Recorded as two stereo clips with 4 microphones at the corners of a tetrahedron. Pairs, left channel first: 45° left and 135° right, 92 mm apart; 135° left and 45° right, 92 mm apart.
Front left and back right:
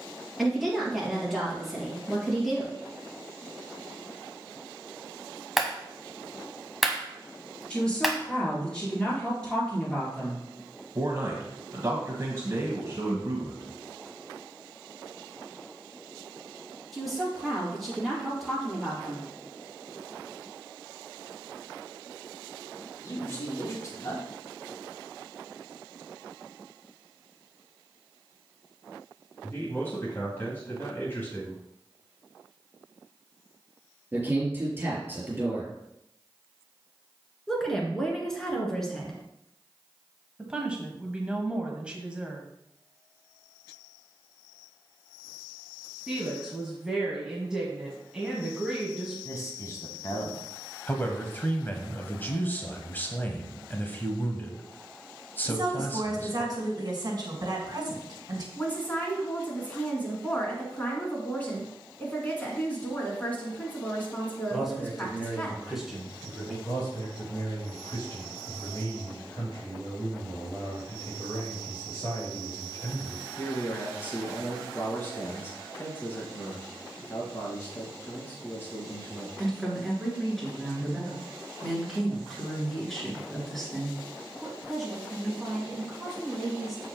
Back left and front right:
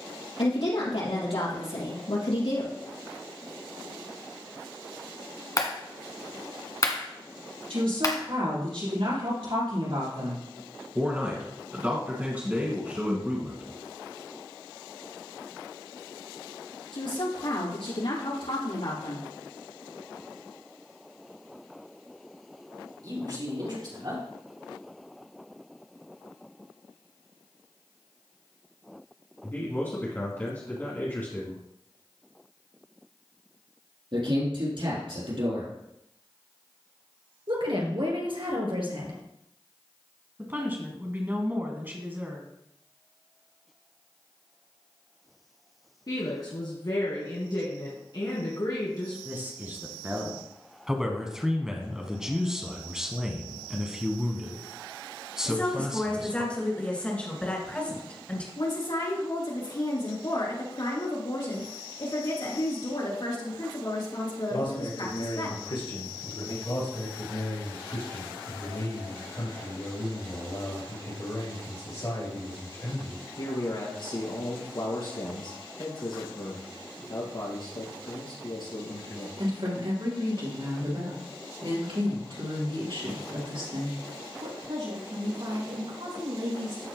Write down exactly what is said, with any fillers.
And if he did not get another job in the city, what could he do? She was so proud that she could not help talking about them. Poor Knight. The doctor thinks Dave will show improvement. She was so proud that she could not help talking about them. You seem interested, huh? Indeed, most of the contents did not interest him. There came two taps at the door. Look at him, waving his hat over his head. The punishment would be no more than she deserved. Felix was very indignant and aggrieved as this is the fellow. However, three men of the Jews' side were slain and a few wounded. So Self force is absolutely essential, but at present, when society holds of its hands in war at the crime of abortion, it forgets at whose door the first and principal responsibility is practiced at. Christian, prospect of marrying a Christian and remaining in a country where women are allowed to take a reign in society is engendered. Here we are at the sea on flower stems, princes as it were, without bodies, but promiscuously intimate. And from every region round about, men came to learn the issue of the same. What pleasure can you find in causing ladies to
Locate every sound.
0.4 s a woman speaking: 135° left, 4 m
5.6 s a clap: 140° left, 1.4 m
7.7 s a woman speaking: 35° right, 4 m
10.9 s a man speaking: 105° right, 1.6 m
16.9 s a woman speaking: 135° left, 5 m
23.0 s a man speaking: 10° right, 4 m
29.4 s a man speaking: 90° left, 1.9 m
34.1 s a man speaking: 70° right, 4.5 m
37.5 s a woman speaking: 40° right, 2.5 m
40.4 s a woman speaking: 75° right, 1.5 m
46.1 s a woman speaking: 145° left, 1.8 m
49.2 s a man speaking: 10° left, 1.6 m
50.9 s a man speaking: 30° left, 1.2 m
55.4 s a woman speaking: 155° right, 2 m
58.6 s a woman speaking: 115° left, 3 m
64.5 s a man speaking: 140° left, 2.5 m
66.7 s a man speaking: 90° left, 3.5 m
73.4 s a man speaking: 105° left, 3 m
79.4 s a woman speaking: 40° right, 3.5 m
84.4 s a woman speaking: 45° right, 4.5 m